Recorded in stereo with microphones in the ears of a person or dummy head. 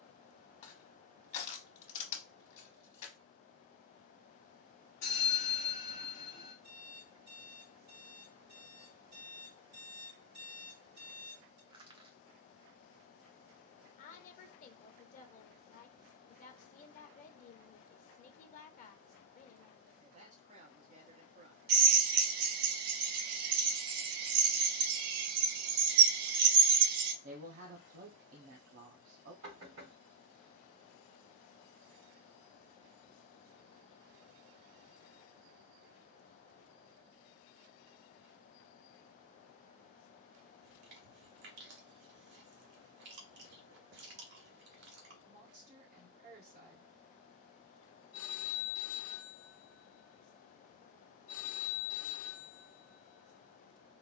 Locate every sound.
0.6 s crushing: 40° left (ahead or behind), 0.8 m
5.0 s a bell: 50° left (ahead or behind), 1.3 m
6.6 s an alarm clock: 65° right (ahead or behind), 2.5 m
11.7 s crushing: 25° right (ahead or behind), 0.6 m
14.0 s a woman speaking: 45° left (ahead or behind), 0.6 m
20.0 s a man speaking: 40° right (ahead or behind), 1.0 m
21.7 s a drill: 50° right (ahead or behind), 0.6 m
27.2 s a man speaking: 60° right (ahead or behind), 0.8 m
29.4 s knocking: 75° right (ahead or behind), 2.5 m
40.6 s chewing: 65° right (ahead or behind), 0.9 m
45.2 s a woman speaking: 50° right (ahead or behind), 1.5 m
48.1 s a phone ringing: 55° left (ahead or behind), 0.8 m